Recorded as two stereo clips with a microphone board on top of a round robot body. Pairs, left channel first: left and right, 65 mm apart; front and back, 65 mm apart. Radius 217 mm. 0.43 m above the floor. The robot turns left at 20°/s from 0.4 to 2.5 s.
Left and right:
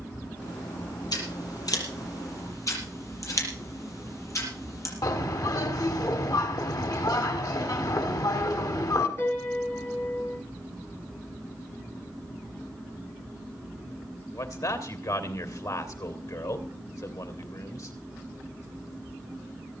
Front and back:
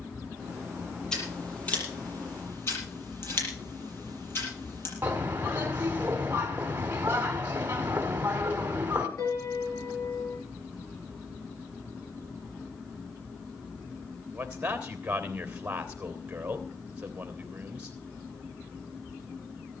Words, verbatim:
"What's that you've got in your flask, old girl?" said one of the grooms.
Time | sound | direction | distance
1.1 | scissors | 80° left | 6.5 m
5.0 | a bird | 115° left | 1.7 m
9.2 | a piano | 35° left | 6.5 m
14.3 | a man speaking | 110° left | 3.5 m